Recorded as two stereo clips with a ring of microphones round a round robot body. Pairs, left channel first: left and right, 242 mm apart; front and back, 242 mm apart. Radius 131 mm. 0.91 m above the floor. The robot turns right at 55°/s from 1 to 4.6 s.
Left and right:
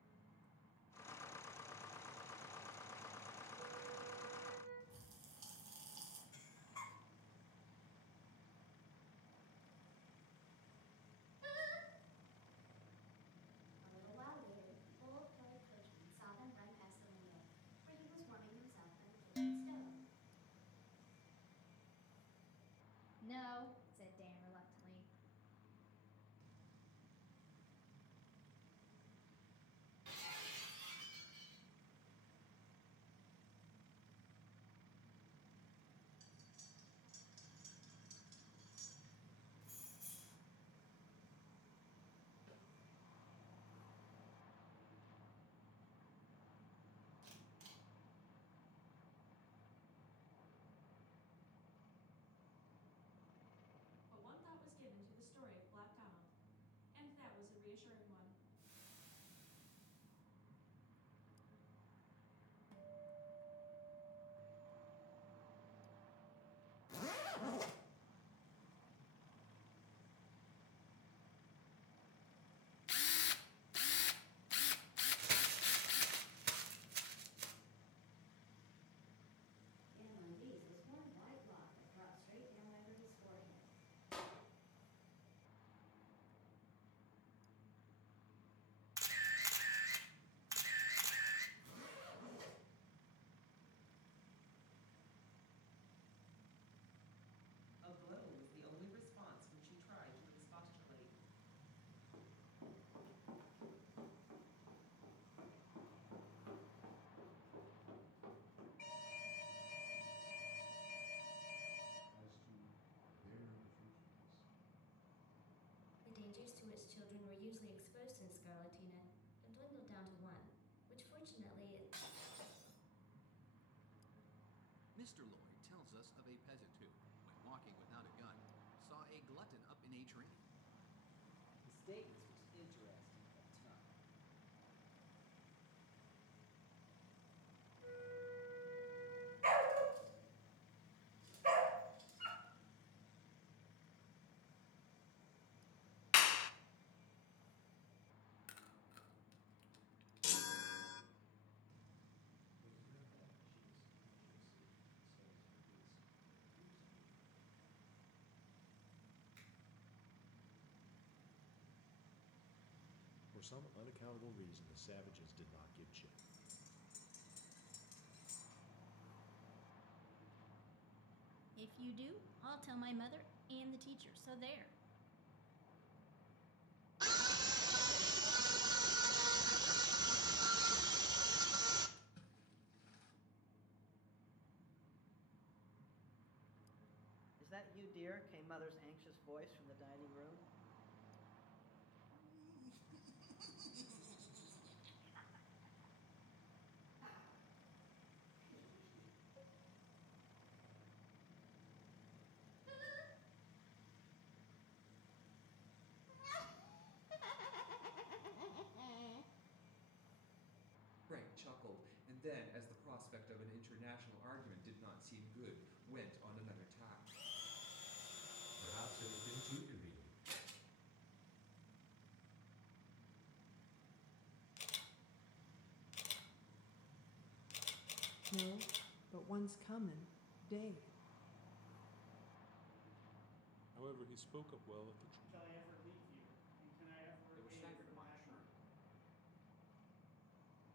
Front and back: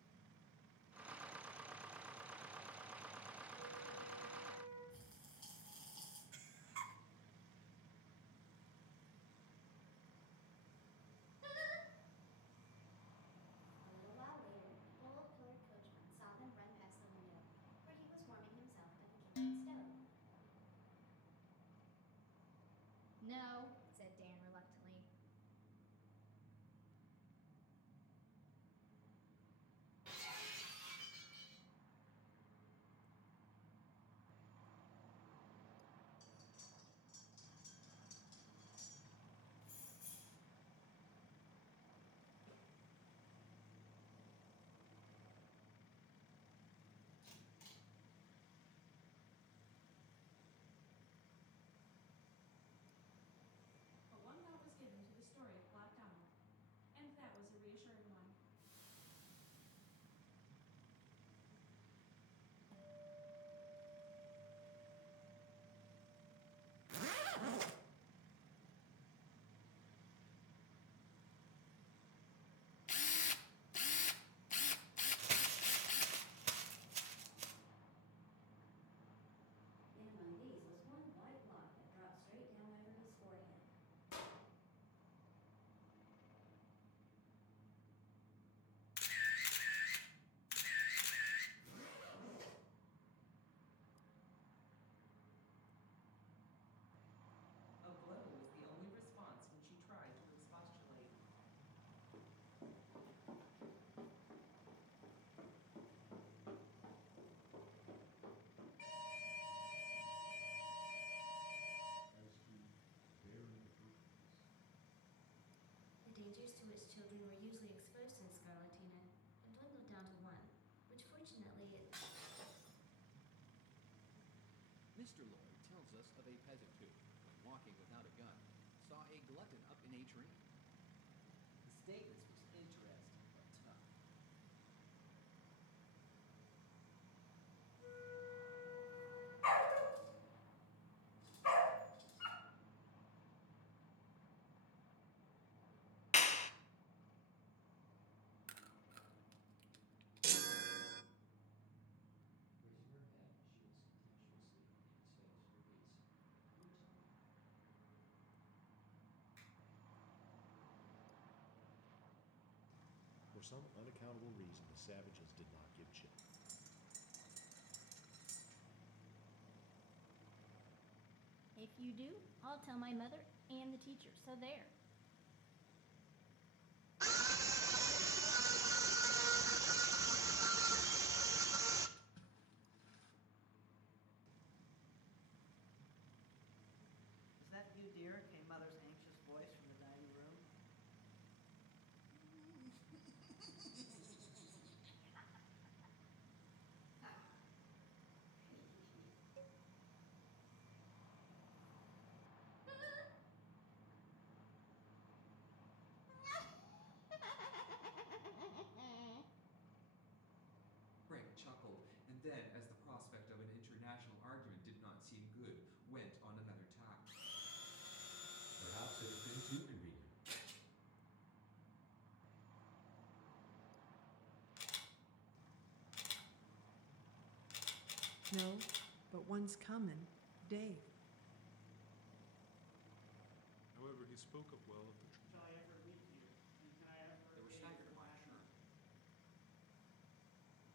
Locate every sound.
3.5 s a flute: 160° right, 7 m; by 4.8 s 100° right, 7 m
4.9 s a pop: 75° right, 3 m
6.3 s breathing: 165° left, 1.0 m
11.4 s singing: 115° right, 3 m
13.8 s a woman speaking: 70° right, 4.5 m
19.4 s dishes clattering: straight ahead, 0.8 m
23.2 s a woman speaking: 170° left, 1.2 m
30.1 s breaking glass: 95° right, 6 m
36.2 s cutlery clinking: 55° right, 3 m
39.6 s keys jangling: straight ahead, 2.5 m
42.5 s a snare drum: 70° right, 4 m
47.2 s a camera shutter: 60° right, 3 m
54.1 s a woman speaking: 95° right, 6.5 m
58.6 s frying: 80° right, 6 m
62.7 s a guitar: 110° right, 1.5 m
66.9 s a zipper: 165° left, 0.8 m
72.9 s a drill: 55° left, 0.7 m
75.2 s crumpling: 125° right, 0.8 m
79.9 s a woman speaking: 100° right, 4 m
84.1 s an explosion: 5° left, 2.5 m
89.0 s a camera shutter: 20° right, 0.9 m
91.6 s a zipper: 65° right, 6 m
97.8 s a woman speaking: 60° right, 4 m
102.1 s running footsteps: 105° right, 3.5 m; by 108.7 s 70° right, 6.5 m
108.8 s an alarm: 40° left, 3 m
112.1 s a man speaking: 65° right, 6 m
116.0 s a woman speaking: 40° left, 3 m
121.9 s breaking glass: 90° right, 7 m
125.0 s a man speaking: 120° right, 0.7 m
131.7 s a man speaking: 160° left, 1.5 m
137.8 s a flute: 95° right, 6.5 m
139.4 s a dog barking: 35° right, 1.6 m
146.1 s a clap: 65° left, 0.7 m
148.5 s chewing: 135° left, 0.8 m
150.2 s a chime: 125° left, 0.6 m
152.6 s a man speaking: 65° right, 3 m
159.4 s a finger snap: 100° right, 4 m
163.3 s a man speaking: 40° left, 0.8 m
166.2 s cutlery clinking: 150° left, 1.8 m
171.6 s a woman speaking: 95° right, 0.7 m
177.0 s a scream: 125° right, 0.6 m
182.0 s a splash: 40° left, 2 m
187.4 s a man speaking: 5° right, 1.4 m
192.1 s laughter: 90° right, 1.3 m
197.0 s laughter: 85° right, 7 m
199.4 s a cowbell: 170° left, 0.7 m
202.7 s singing: 140° right, 2.0 m
206.1 s laughter: 45° left, 0.7 m
211.1 s a woman speaking: 40° right, 1.7 m
217.1 s a blender: 25° left, 2.5 m
218.6 s a man speaking: 95° right, 7.5 m
220.2 s scissors: 110° right, 3 m
224.6 s a camera shutter: 30° left, 1.1 m
228.3 s a woman speaking: 160° left, 0.5 m
233.8 s a man speaking: 25° right, 0.6 m
235.3 s a man speaking: 50° right, 3 m
237.3 s a man speaking: straight behind, 1.3 m